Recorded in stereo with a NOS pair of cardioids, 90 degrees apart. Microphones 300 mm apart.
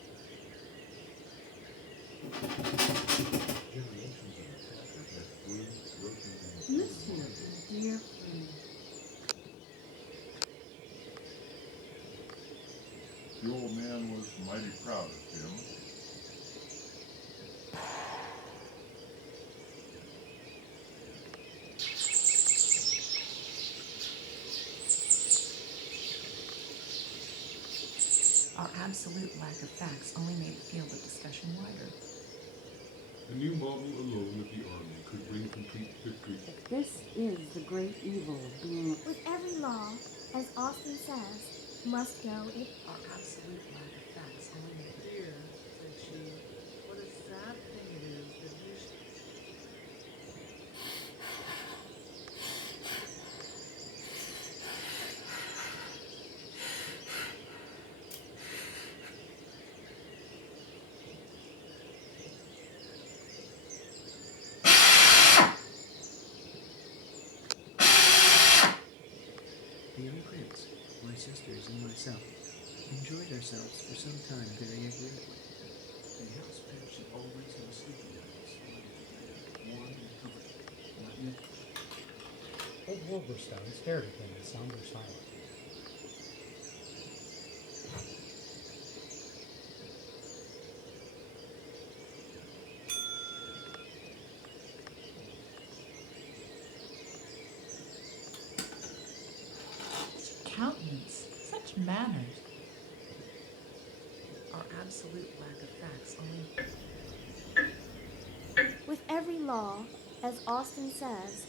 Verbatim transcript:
Listen, dear friend. The old man was mighty proud of him. Our absolute lack of facts only made the field of discussion wider. The new model alone of the army could bring complete victory. This is the great evil of being... With every law, as Austin says, must go it... Our absolute lack of facts only made the... Dear, said she, what a sad thing it is that you should... The young prince, my sisters, and myself enjoyed ourselves for some time very agreeably. In the house pet should always have a sleeping house, warm and comfortable, not yet. Old Wolverstone stared at them in somber silence. Countenance, such manners. Our absolute lack of facts only... With every law, as Austin says,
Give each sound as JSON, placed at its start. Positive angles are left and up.
{"t": 2.2, "sound": "breathing", "azimuth_deg": 65, "distance_m": 1.1}
{"t": 3.7, "sound": "a man speaking", "azimuth_deg": 45, "distance_m": 1.1}
{"t": 6.7, "sound": "a woman speaking", "azimuth_deg": 55, "distance_m": 0.8}
{"t": 13.4, "sound": "a man speaking", "azimuth_deg": 35, "distance_m": 1.4}
{"t": 17.7, "sound": "an explosion", "azimuth_deg": 10, "distance_m": 0.9}
{"t": 21.8, "sound": "a bird", "azimuth_deg": -60, "distance_m": 0.7}
{"t": 28.6, "sound": "a woman speaking", "azimuth_deg": -65, "distance_m": 0.9}
{"t": 33.3, "sound": "a man speaking", "azimuth_deg": 40, "distance_m": 1.6}
{"t": 36.5, "sound": "a woman speaking", "azimuth_deg": 10, "distance_m": 0.5}
{"t": 39.0, "sound": "a woman speaking", "azimuth_deg": 55, "distance_m": 0.8}
{"t": 42.8, "sound": "a woman speaking", "azimuth_deg": 45, "distance_m": 1.0}
{"t": 45.0, "sound": "a woman speaking", "azimuth_deg": 45, "distance_m": 0.9}
{"t": 50.7, "sound": "breathing", "azimuth_deg": 15, "distance_m": 0.6}
{"t": 54.8, "sound": "breathing", "azimuth_deg": 55, "distance_m": 1.7}
{"t": 58.1, "sound": "a camera shutter", "azimuth_deg": 30, "distance_m": 0.8}
{"t": 64.6, "sound": "a drill", "azimuth_deg": 50, "distance_m": 1.9}
{"t": 70.0, "sound": "a man speaking", "azimuth_deg": 40, "distance_m": 0.7}
{"t": 76.2, "sound": "a man speaking", "azimuth_deg": 70, "distance_m": 1.1}
{"t": 81.4, "sound": "typing on a keyboard", "azimuth_deg": 60, "distance_m": 1.4}
{"t": 82.9, "sound": "a man speaking", "azimuth_deg": 25, "distance_m": 0.9}
{"t": 87.8, "sound": "a whoosh", "azimuth_deg": 35, "distance_m": 1.0}
{"t": 92.9, "sound": "a bell", "azimuth_deg": -65, "distance_m": 0.7}
{"t": 98.3, "sound": "crushing", "azimuth_deg": 40, "distance_m": 1.4}
{"t": 100.2, "sound": "a woman speaking", "azimuth_deg": -55, "distance_m": 0.7}
{"t": 104.5, "sound": "a woman speaking", "azimuth_deg": -45, "distance_m": 0.7}
{"t": 106.6, "sound": "ticking", "azimuth_deg": 45, "distance_m": 1.2}
{"t": 108.9, "sound": "a woman speaking", "azimuth_deg": 0, "distance_m": 0.5}